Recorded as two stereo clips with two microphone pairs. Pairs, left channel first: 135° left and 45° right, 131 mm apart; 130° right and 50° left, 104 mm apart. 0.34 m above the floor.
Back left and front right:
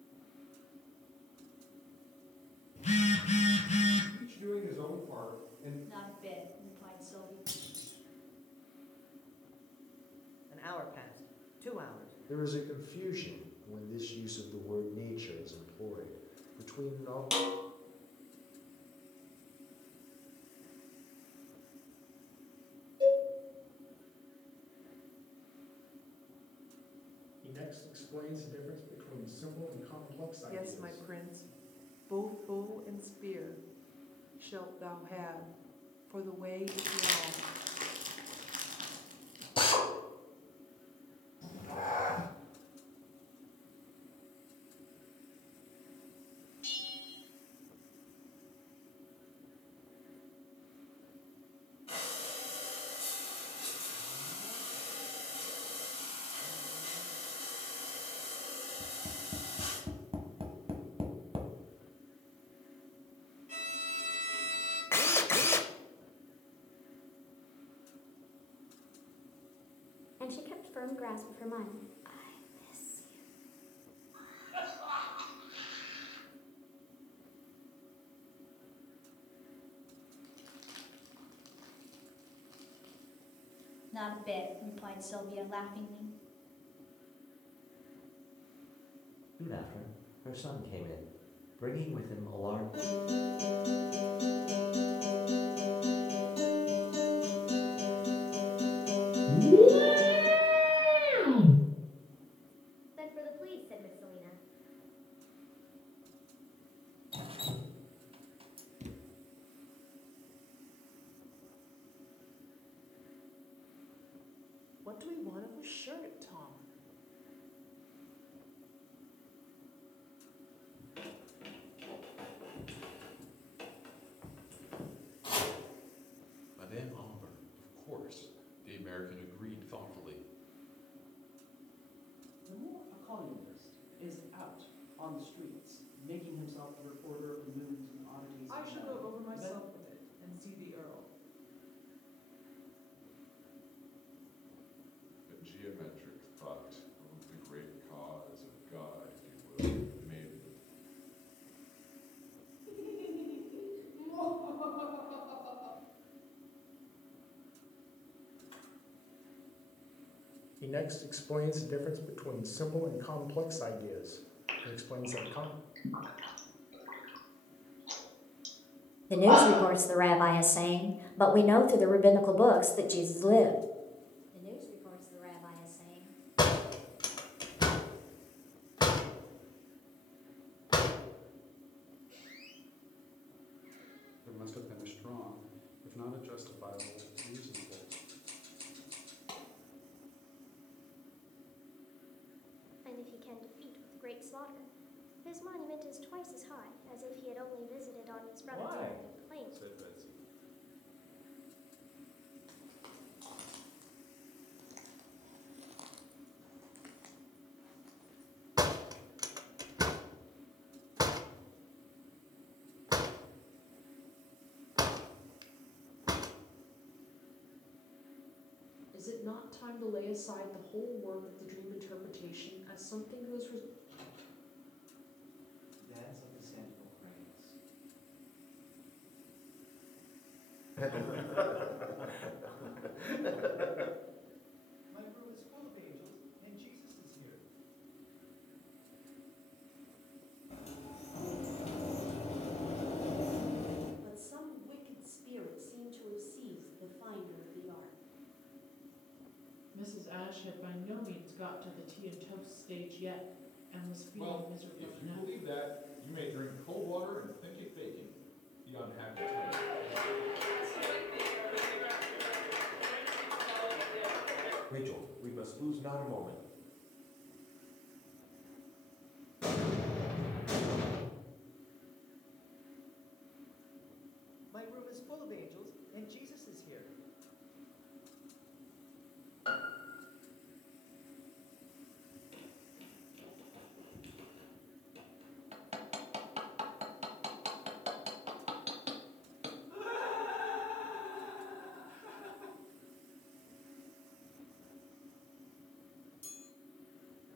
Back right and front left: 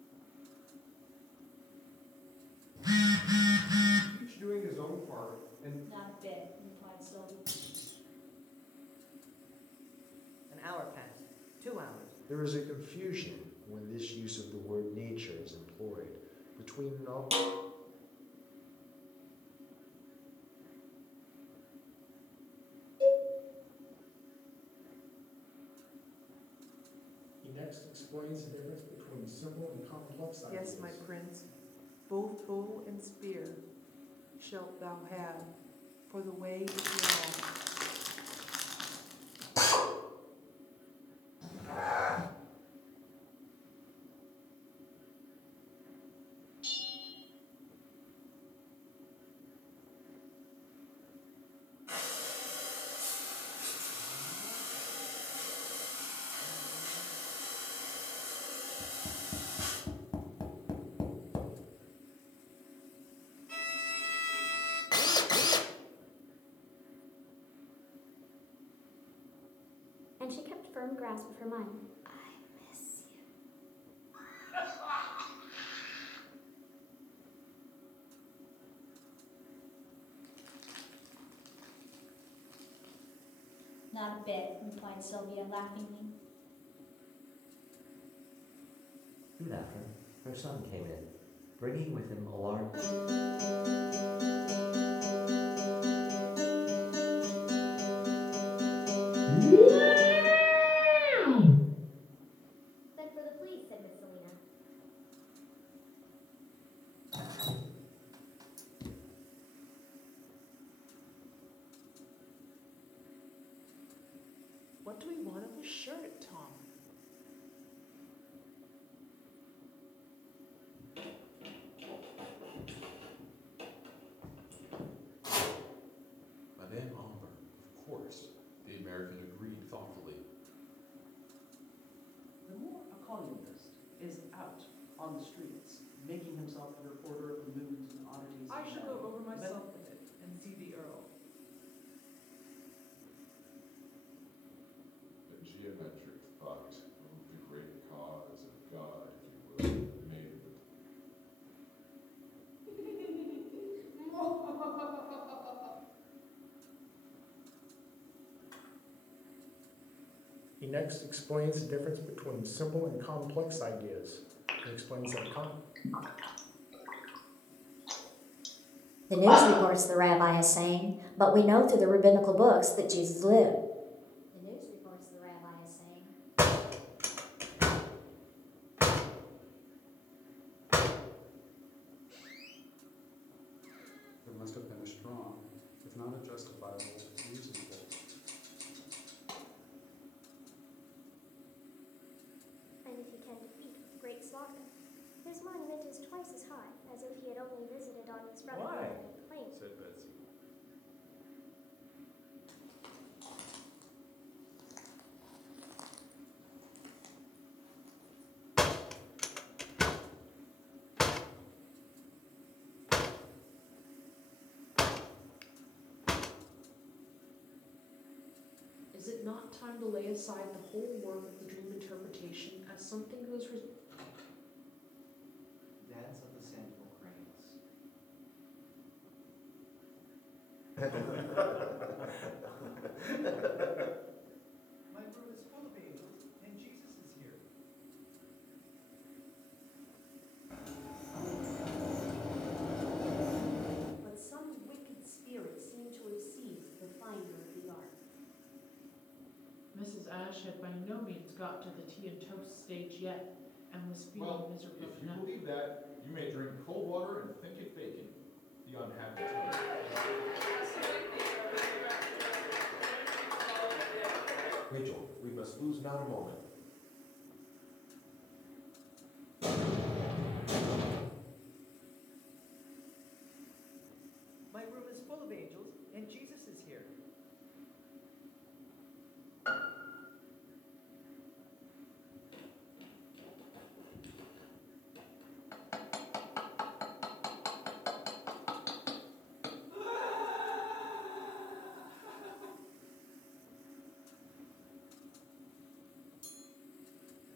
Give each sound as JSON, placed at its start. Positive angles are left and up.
{"t": 2.8, "sound": "a phone buzzing", "azimuth_deg": 105, "distance_m": 1.2}
{"t": 4.1, "sound": "a man speaking", "azimuth_deg": -40, "distance_m": 2.0}
{"t": 5.9, "sound": "a woman speaking", "azimuth_deg": 40, "distance_m": 3.5}
{"t": 7.5, "sound": "a clunk", "azimuth_deg": 10, "distance_m": 1.0}
{"t": 10.5, "sound": "a man speaking", "azimuth_deg": 85, "distance_m": 0.9}
{"t": 12.3, "sound": "a man speaking", "azimuth_deg": 120, "distance_m": 1.0}
{"t": 17.3, "sound": "a snare drum", "azimuth_deg": 40, "distance_m": 1.9}
{"t": 23.0, "sound": "a cowbell", "azimuth_deg": 10, "distance_m": 2.5}
{"t": 27.4, "sound": "a man speaking", "azimuth_deg": 35, "distance_m": 3.5}
{"t": 30.5, "sound": "a woman speaking", "azimuth_deg": 15, "distance_m": 0.9}
{"t": 36.7, "sound": "crumpling", "azimuth_deg": -40, "distance_m": 1.1}
{"t": 39.6, "sound": "a drill", "azimuth_deg": 175, "distance_m": 1.4}
{"t": 41.4, "sound": "a cat meowing", "azimuth_deg": 130, "distance_m": 1.1}
{"t": 46.6, "sound": "a bell", "azimuth_deg": -155, "distance_m": 2.5}
{"t": 51.9, "sound": "breathing", "azimuth_deg": 110, "distance_m": 2.5}
{"t": 58.8, "sound": "tapping", "azimuth_deg": -90, "distance_m": 1.1}
{"t": 63.5, "sound": "a violin", "azimuth_deg": -55, "distance_m": 3.5}
{"t": 64.9, "sound": "a drill", "azimuth_deg": -165, "distance_m": 0.6}
{"t": 70.2, "sound": "a woman speaking", "azimuth_deg": 90, "distance_m": 1.0}
{"t": 72.0, "sound": "whispering", "azimuth_deg": -175, "distance_m": 1.2}
{"t": 74.1, "sound": "a cough", "azimuth_deg": -65, "distance_m": 1.4}
{"t": 80.2, "sound": "crumpling", "azimuth_deg": 0, "distance_m": 1.3}
{"t": 83.9, "sound": "a woman speaking", "azimuth_deg": -135, "distance_m": 1.8}
{"t": 89.4, "sound": "a man speaking", "azimuth_deg": 90, "distance_m": 1.0}
{"t": 92.7, "sound": "a guitar", "azimuth_deg": 175, "distance_m": 2.5}
{"t": 99.3, "sound": "a scream", "azimuth_deg": -20, "distance_m": 1.5}
{"t": 103.0, "sound": "a woman speaking", "azimuth_deg": -130, "distance_m": 1.1}
{"t": 107.1, "sound": "dripping", "azimuth_deg": 0, "distance_m": 0.5}
{"t": 108.8, "sound": "a thud", "azimuth_deg": -80, "distance_m": 0.5}
{"t": 114.8, "sound": "a woman speaking", "azimuth_deg": -5, "distance_m": 0.8}
{"t": 120.8, "sound": "a squeak", "azimuth_deg": 50, "distance_m": 2.5}
{"t": 125.2, "sound": "chopping", "azimuth_deg": 180, "distance_m": 2.5}
{"t": 126.6, "sound": "a man speaking", "azimuth_deg": 55, "distance_m": 1.3}
{"t": 132.5, "sound": "a woman speaking", "azimuth_deg": -30, "distance_m": 2.5}
{"t": 138.5, "sound": "a woman speaking", "azimuth_deg": -10, "distance_m": 1.1}
{"t": 145.3, "sound": "a man speaking", "azimuth_deg": 50, "distance_m": 2.0}
{"t": 149.6, "sound": "a thud", "azimuth_deg": 125, "distance_m": 3.0}
{"t": 152.7, "sound": "laughter", "azimuth_deg": 115, "distance_m": 3.0}
{"t": 158.5, "sound": "a camera shutter", "azimuth_deg": 180, "distance_m": 2.5}
{"t": 160.6, "sound": "a man speaking", "azimuth_deg": 95, "distance_m": 0.9}
{"t": 164.5, "sound": "a gasp", "azimuth_deg": -35, "distance_m": 1.7}
{"t": 169.1, "sound": "a woman speaking", "azimuth_deg": 75, "distance_m": 0.9}
{"t": 174.3, "sound": "a woman speaking", "azimuth_deg": -145, "distance_m": 1.0}
{"t": 176.4, "sound": "a door slam", "azimuth_deg": 105, "distance_m": 1.0}
{"t": 182.1, "sound": "a squeak", "azimuth_deg": -35, "distance_m": 1.8}
{"t": 184.2, "sound": "a man speaking", "azimuth_deg": -120, "distance_m": 1.4}
{"t": 186.8, "sound": "scissors", "azimuth_deg": 0, "distance_m": 3.5}
{"t": 189.3, "sound": "a clap", "azimuth_deg": -175, "distance_m": 2.0}
{"t": 192.8, "sound": "a woman speaking", "azimuth_deg": -130, "distance_m": 0.8}
{"t": 198.5, "sound": "a man speaking", "azimuth_deg": 0, "distance_m": 1.2}
{"t": 202.5, "sound": "footsteps", "azimuth_deg": -105, "distance_m": 2.5}
{"t": 208.6, "sound": "a door slam", "azimuth_deg": -50, "distance_m": 0.5}
{"t": 215.4, "sound": "a finger snap", "azimuth_deg": -65, "distance_m": 0.7}
{"t": 218.9, "sound": "a woman speaking", "azimuth_deg": 110, "distance_m": 1.1}
{"t": 223.7, "sound": "a microwave", "azimuth_deg": -65, "distance_m": 3.5}
{"t": 225.8, "sound": "a man speaking", "azimuth_deg": -15, "distance_m": 3.5}
{"t": 230.8, "sound": "laughter", "azimuth_deg": -170, "distance_m": 1.0}
{"t": 234.9, "sound": "a man speaking", "azimuth_deg": -5, "distance_m": 2.0}
{"t": 240.5, "sound": "a sliding door", "azimuth_deg": 150, "distance_m": 1.2}
{"t": 244.0, "sound": "a woman speaking", "azimuth_deg": -65, "distance_m": 1.9}
{"t": 249.7, "sound": "a woman speaking", "azimuth_deg": -55, "distance_m": 3.0}
{"t": 254.2, "sound": "a man speaking", "azimuth_deg": 175, "distance_m": 2.0}
{"t": 259.2, "sound": "a clap", "azimuth_deg": -80, "distance_m": 2.0}
{"t": 264.7, "sound": "a man speaking", "azimuth_deg": -105, "distance_m": 1.4}
{"t": 269.4, "sound": "an explosion", "azimuth_deg": 55, "distance_m": 2.5}
{"t": 274.5, "sound": "a man speaking", "azimuth_deg": 105, "distance_m": 1.0}
{"t": 279.4, "sound": "a piano", "azimuth_deg": 165, "distance_m": 1.5}
{"t": 282.1, "sound": "a squeak", "azimuth_deg": -90, "distance_m": 1.5}
{"t": 285.5, "sound": "hammering", "azimuth_deg": -70, "distance_m": 1.0}
{"t": 289.7, "sound": "laughter", "azimuth_deg": 25, "distance_m": 3.5}
{"t": 296.2, "sound": "a chime", "azimuth_deg": -155, "distance_m": 3.0}